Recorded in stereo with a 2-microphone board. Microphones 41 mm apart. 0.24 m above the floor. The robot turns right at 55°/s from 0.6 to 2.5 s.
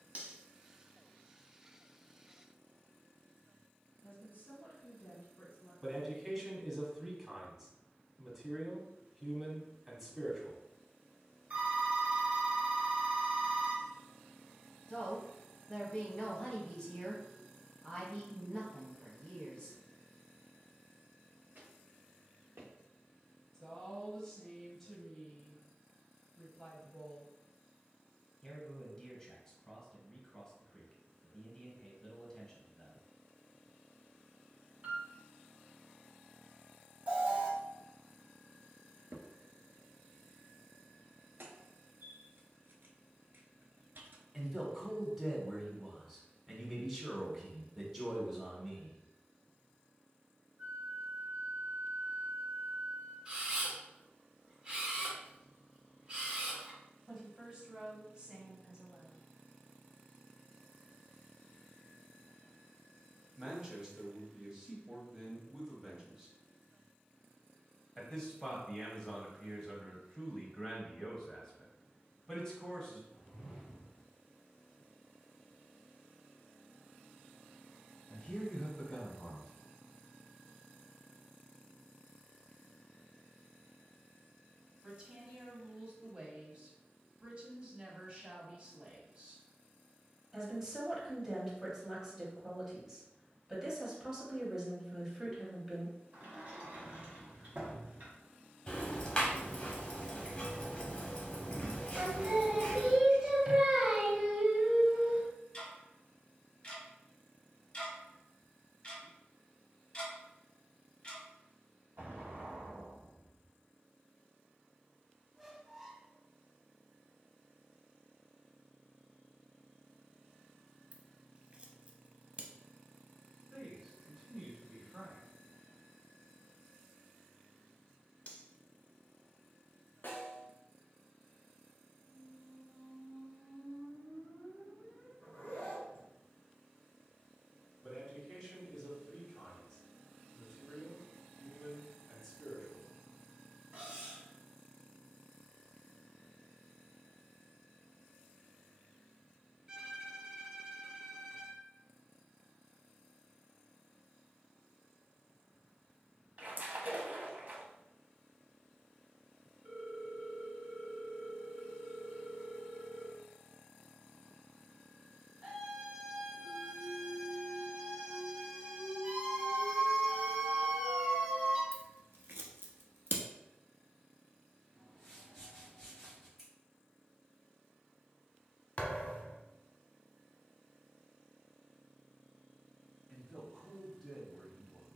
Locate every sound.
0.1 s cutlery clinking: 40° right (ahead or behind), 0.8 m
4.0 s a woman speaking: 50° left (ahead or behind), 1.8 m
5.8 s a man speaking: 15° right (ahead or behind), 1.2 m
11.5 s a phone ringing: 35° right (ahead or behind), 1.6 m
14.9 s a woman speaking: 20° left (ahead or behind), 1.3 m
21.6 s footsteps: 50° right (ahead or behind), 2.0 m; by 22.7 s 75° right (ahead or behind), 1.5 m
23.5 s a woman speaking: 15° left (ahead or behind), 1.1 m
28.4 s a man speaking: 15° left (ahead or behind), 1.1 m
34.8 s a piano: 35° right (ahead or behind), 1.7 m
37.1 s an alarm: 40° right (ahead or behind), 1.0 m
39.1 s a crack: 65° right (ahead or behind), 0.6 m
44.3 s a man speaking: 10° right (ahead or behind), 1.0 m
50.6 s a flute: 50° right (ahead or behind), 1.1 m
53.2 s a camera shutter: 30° right (ahead or behind), 1.6 m
57.1 s a woman speaking: 25° right (ahead or behind), 1.1 m
63.4 s a man speaking: 20° right (ahead or behind), 1.1 m
68.0 s a man speaking: 10° left (ahead or behind), 1.0 m
73.1 s a whoosh: 10° right (ahead or behind), 1.4 m
78.1 s a man speaking: 20° left (ahead or behind), 0.9 m
84.8 s a woman speaking: 30° right (ahead or behind), 1.1 m
90.3 s a woman speaking: 15° right (ahead or behind), 1.2 m
96.1 s a sliding door: 45° right (ahead or behind), 1.5 m
98.7 s ticking: 25° left (ahead or behind), 1.0 m
102.0 s singing: 25° right (ahead or behind), 0.7 m
105.5 s ticking: 25° left (ahead or behind), 1.0 m
112.0 s an explosion: 70° right (ahead or behind), 1.6 m
115.4 s a squeak: 5° right (ahead or behind), 0.6 m
120.9 s scissors: 30° right (ahead or behind), 0.5 m
123.5 s a man speaking: 25° right (ahead or behind), 1.6 m
128.3 s cutlery clinking: 35° left (ahead or behind), 0.7 m
130.0 s a snare drum: 60° left (ahead or behind), 1.1 m
132.0 s a squeak: 25° right (ahead or behind), 1.4 m
135.2 s a zipper: 45° left (ahead or behind), 1.4 m
137.8 s a man speaking: centre (ahead or behind), 1.6 m
143.7 s cutlery clinking: 40° right (ahead or behind), 1.1 m
149.7 s a violin: 20° right (ahead or behind), 0.7 m
156.4 s a splash: 45° right (ahead or behind), 0.6 m
159.7 s a ringtone: 30° right (ahead or behind), 1.0 m
165.4 s a scream: 25° right (ahead or behind), 1.0 m
171.7 s scissors: 70° right (ahead or behind), 0.8 m
174.8 s a whoosh: 15° left (ahead or behind), 1.7 m
176.4 s scissors: 10° right (ahead or behind), 1.4 m
178.8 s a thud: 30° left (ahead or behind), 0.6 m
183.1 s a man speaking: 5° left (ahead or behind), 1.0 m